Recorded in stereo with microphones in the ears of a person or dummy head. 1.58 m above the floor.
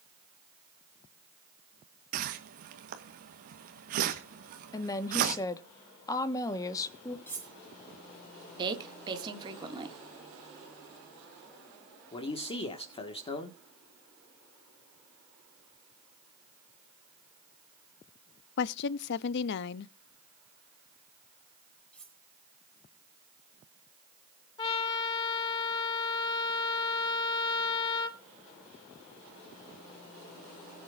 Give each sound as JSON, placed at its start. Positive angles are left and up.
{"t": 2.1, "sound": "a whoosh", "side_deg": -45, "distance_m": 1.1}
{"t": 4.7, "sound": "a woman speaking", "side_deg": 20, "distance_m": 1.2}
{"t": 7.3, "sound": "cutlery clinking", "side_deg": 20, "distance_m": 1.3}
{"t": 8.6, "sound": "a woman speaking", "side_deg": -30, "distance_m": 1.9}
{"t": 12.1, "sound": "a man speaking", "side_deg": 35, "distance_m": 1.5}
{"t": 18.6, "sound": "a woman speaking", "side_deg": 65, "distance_m": 0.6}
{"t": 21.9, "sound": "cutlery clinking", "side_deg": 10, "distance_m": 3.0}
{"t": 24.6, "sound": "a trumpet", "side_deg": 30, "distance_m": 1.2}